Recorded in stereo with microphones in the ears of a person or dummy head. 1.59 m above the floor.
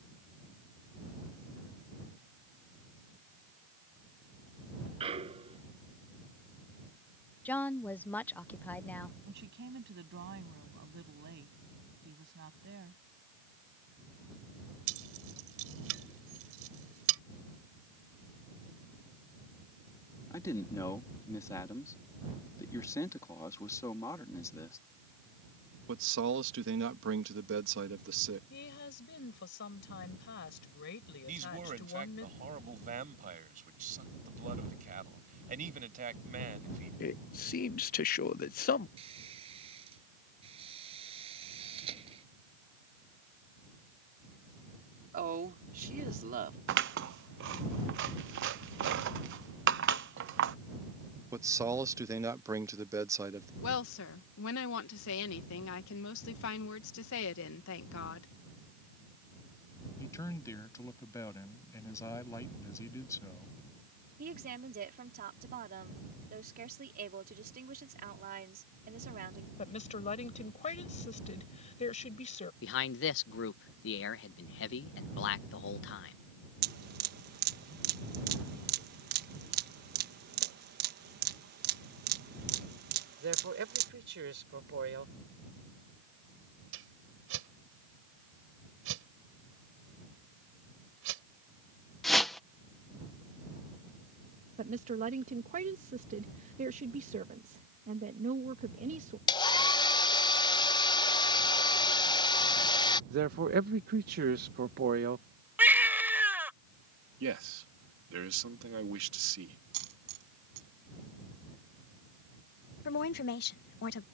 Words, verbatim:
John was much occupied now. When she came into the drawing room a little late, he was not there. I didn't know, Miss Adams, that your Santa Claus was so modern as this. What solace do they not bring to the bedside of the sick? He has been for some time past greatly These attached were, in to fact, one the horrible vampires which sucked the blood of the cattle, and even attacked man if he... It seems to show that some... Oh, she is loved. What solace do they not bring to the bedside of... Well, sir, when I want to say anything, I can mostly find words to say it in, thank God. He turned there to look about him, and his eye lightened as he did so. He examined it from top to bottom, though scarcely able to distinguish its outlines and the surrounding... But Mister Luddington quite insisted there should be certain... Behind this group, the air had been heavy and black the whole time. Therefore, every creature is corporeal. But Mister Luddington quite insisted there should be servants, and that no work of any sort. Therefore, every creature is corporeal. Yes, there is something I wish to see. For more information, or to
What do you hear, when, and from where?
5.0 s a clunk: 30° right (ahead or behind)
7.5 s a woman speaking: 10° left (ahead or behind)
9.2 s a woman speaking: 65° right (ahead or behind)
14.9 s keys jangling: 75° right (ahead or behind)
20.3 s a man speaking: 20° left (ahead or behind)
25.9 s a man speaking: 70° right (ahead or behind)
28.5 s a woman speaking: 65° left (ahead or behind)
31.3 s a man speaking: 45° right (ahead or behind)
37.0 s a man speaking: 50° left (ahead or behind)
39.0 s a squeak: 30° right (ahead or behind)
45.1 s a woman speaking: 45° right (ahead or behind)
46.7 s scissors: 60° right (ahead or behind)
51.3 s a man speaking: 15° right (ahead or behind)
53.6 s a woman speaking: 75° left (ahead or behind)
60.0 s a man speaking: 20° left (ahead or behind)
64.2 s a woman speaking: 45° right (ahead or behind)
69.6 s a woman speaking: 40° left (ahead or behind)
72.6 s a man speaking: 60° left (ahead or behind)
76.6 s dripping: 50° right (ahead or behind)
83.2 s a man speaking: 60° right (ahead or behind)
86.7 s a whoosh: 75° right (ahead or behind)
92.0 s a whoosh: 5° left (ahead or behind)
94.6 s a woman speaking: 40° right (ahead or behind)
99.3 s a hair dryer: 25° left (ahead or behind)
103.1 s a man speaking: 50° right (ahead or behind)
105.6 s a baby crying: 5° right (ahead or behind)
107.2 s a man speaking: 75° right (ahead or behind)
109.7 s a dropped coin: 60° right (ahead or behind)
112.8 s a woman speaking: 60° left (ahead or behind)